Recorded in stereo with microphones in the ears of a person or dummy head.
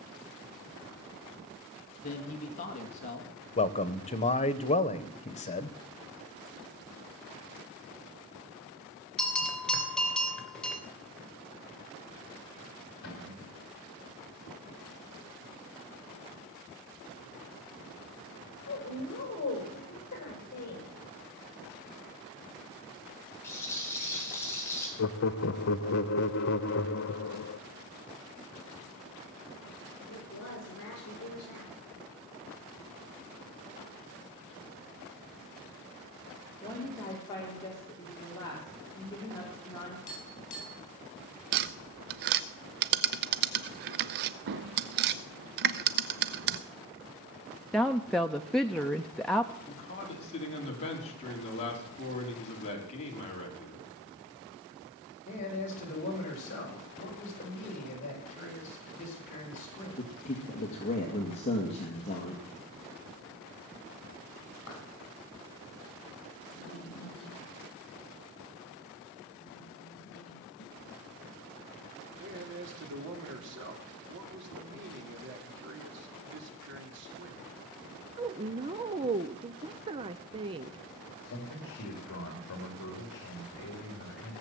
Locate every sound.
2.0 s a man speaking: 40° left (ahead or behind), 1.9 m
3.6 s a man speaking: 30° left (ahead or behind), 0.8 m
9.2 s a bell: 5° left (ahead or behind), 2.5 m
13.0 s a cupboard door: 60° left (ahead or behind), 6 m
18.7 s a woman speaking: 55° left (ahead or behind), 6.5 m
23.4 s a rattle: 15° left (ahead or behind), 5 m
25.0 s laughter: 55° left (ahead or behind), 0.6 m
30.0 s a woman speaking: 70° left (ahead or behind), 6.5 m
36.6 s a woman speaking: 20° left (ahead or behind), 3.5 m
40.1 s tapping: 65° left (ahead or behind), 6 m
41.5 s tapping: 55° right (ahead or behind), 0.6 m
47.7 s a woman speaking: centre (ahead or behind), 0.5 m
49.7 s a man speaking: 35° left (ahead or behind), 4 m
55.3 s a man speaking: 40° left (ahead or behind), 5 m
60.0 s a man speaking: 35° left (ahead or behind), 2 m
64.7 s a clap: 55° left (ahead or behind), 7.5 m
66.5 s a drawer: 65° left (ahead or behind), 7.5 m
72.2 s a man speaking: 65° right (ahead or behind), 3 m
78.2 s a woman speaking: 25° right (ahead or behind), 0.6 m
81.2 s a man speaking: 65° left (ahead or behind), 3 m